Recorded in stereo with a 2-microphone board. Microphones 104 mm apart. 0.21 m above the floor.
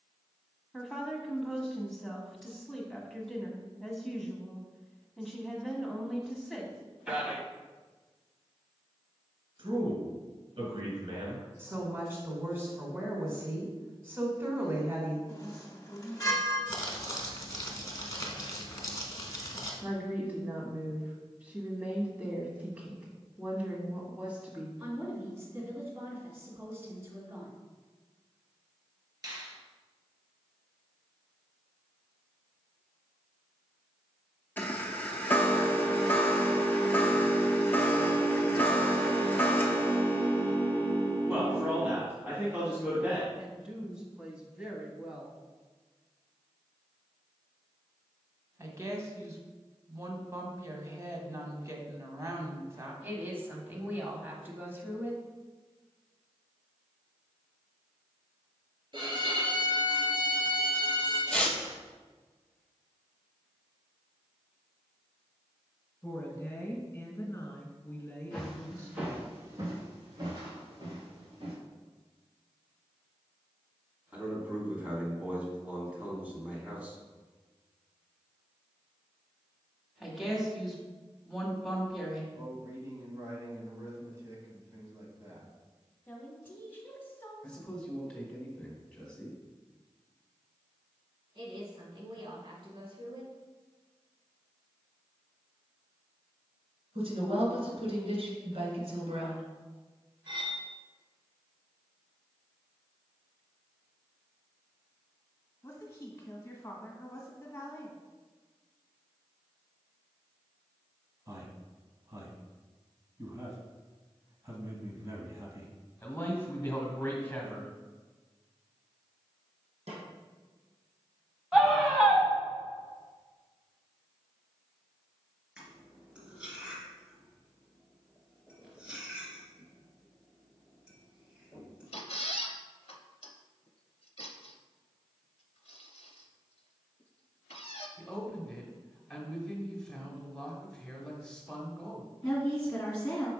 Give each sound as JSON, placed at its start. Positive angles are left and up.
{"t": 0.7, "sound": "a woman speaking", "side_deg": 5, "distance_m": 1.2}
{"t": 7.1, "sound": "a man speaking", "side_deg": -10, "distance_m": 1.0}
{"t": 9.6, "sound": "a man speaking", "side_deg": -60, "distance_m": 2.5}
{"t": 11.6, "sound": "a woman speaking", "side_deg": -25, "distance_m": 1.2}
{"t": 15.3, "sound": "a chime", "side_deg": 30, "distance_m": 0.9}
{"t": 16.7, "sound": "crumpling", "side_deg": 35, "distance_m": 1.1}
{"t": 19.8, "sound": "a woman speaking", "side_deg": -10, "distance_m": 1.6}
{"t": 24.8, "sound": "a woman speaking", "side_deg": -25, "distance_m": 2.5}
{"t": 29.2, "sound": "a finger snap", "side_deg": -35, "distance_m": 2.0}
{"t": 34.6, "sound": "a chime", "side_deg": 15, "distance_m": 0.8}
{"t": 41.3, "sound": "a man speaking", "side_deg": -20, "distance_m": 1.4}
{"t": 43.4, "sound": "a woman speaking", "side_deg": -10, "distance_m": 1.2}
{"t": 48.6, "sound": "a woman speaking", "side_deg": -30, "distance_m": 1.1}
{"t": 53.0, "sound": "a woman speaking", "side_deg": -20, "distance_m": 1.0}
{"t": 58.9, "sound": "a violin", "side_deg": -50, "distance_m": 2.0}
{"t": 61.3, "sound": "tearing paper", "side_deg": 10, "distance_m": 1.0}
{"t": 66.0, "sound": "a woman speaking", "side_deg": 25, "distance_m": 2.0}
{"t": 68.3, "sound": "footsteps", "side_deg": 5, "distance_m": 2.0}
{"t": 74.1, "sound": "a man speaking", "side_deg": -15, "distance_m": 2.0}
{"t": 80.0, "sound": "a woman speaking", "side_deg": 0, "distance_m": 1.7}
{"t": 82.3, "sound": "a man speaking", "side_deg": -30, "distance_m": 1.3}
{"t": 86.1, "sound": "a woman speaking", "side_deg": 20, "distance_m": 1.4}
{"t": 87.4, "sound": "a man speaking", "side_deg": 10, "distance_m": 1.8}
{"t": 91.3, "sound": "a woman speaking", "side_deg": -55, "distance_m": 1.8}
{"t": 97.0, "sound": "a woman speaking", "side_deg": -65, "distance_m": 2.5}
{"t": 100.3, "sound": "cutlery clinking", "side_deg": -60, "distance_m": 1.4}
{"t": 105.6, "sound": "a woman speaking", "side_deg": 30, "distance_m": 1.4}
{"t": 111.3, "sound": "a man speaking", "side_deg": -30, "distance_m": 1.3}
{"t": 116.0, "sound": "a man speaking", "side_deg": 20, "distance_m": 1.6}
{"t": 119.9, "sound": "a snare drum", "side_deg": -85, "distance_m": 3.0}
{"t": 121.5, "sound": "a scream", "side_deg": -5, "distance_m": 2.0}
{"t": 125.6, "sound": "cutlery clinking", "side_deg": -10, "distance_m": 1.8}
{"t": 131.9, "sound": "a squeak", "side_deg": 80, "distance_m": 0.7}
{"t": 138.0, "sound": "a woman speaking", "side_deg": 10, "distance_m": 1.2}
{"t": 142.2, "sound": "a woman speaking", "side_deg": 25, "distance_m": 1.8}